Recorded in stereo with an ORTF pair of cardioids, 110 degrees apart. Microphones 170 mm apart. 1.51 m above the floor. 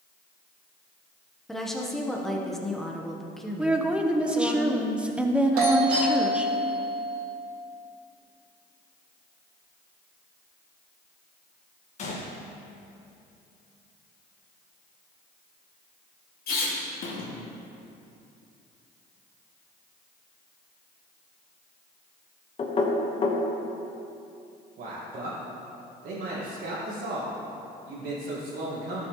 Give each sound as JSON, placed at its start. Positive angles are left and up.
{"t": 1.5, "sound": "a woman speaking", "azimuth_deg": 0, "distance_m": 1.1}
{"t": 3.6, "sound": "a woman speaking", "azimuth_deg": -5, "distance_m": 0.9}
{"t": 5.6, "sound": "a doorbell", "azimuth_deg": -70, "distance_m": 2.0}
{"t": 12.0, "sound": "a gunshot", "azimuth_deg": 45, "distance_m": 1.6}
{"t": 16.5, "sound": "a squeak", "azimuth_deg": 70, "distance_m": 2.0}
{"t": 22.6, "sound": "knocking", "azimuth_deg": 35, "distance_m": 1.1}
{"t": 24.8, "sound": "a man speaking", "azimuth_deg": -60, "distance_m": 1.8}